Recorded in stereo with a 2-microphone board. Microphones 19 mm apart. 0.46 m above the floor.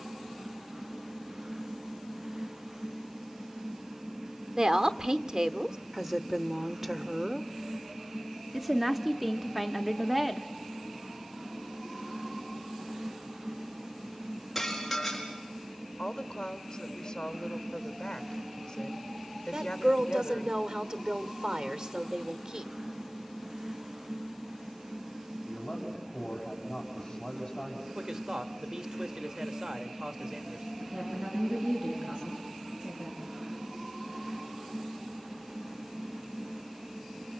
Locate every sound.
4.6 s a woman speaking: 30° right (ahead or behind), 1.0 m
5.9 s a woman speaking: 15° right (ahead or behind), 0.7 m
8.5 s a woman speaking: 5° right (ahead or behind), 0.7 m
14.6 s dishes clattering: centre (ahead or behind), 4.5 m
16.0 s a woman speaking: 40° left (ahead or behind), 1.8 m
19.5 s a woman speaking: 50° right (ahead or behind), 1.3 m
25.5 s a man speaking: 25° left (ahead or behind), 4 m
27.9 s a man speaking: 35° right (ahead or behind), 1.2 m
30.8 s a woman speaking: 50° right (ahead or behind), 5 m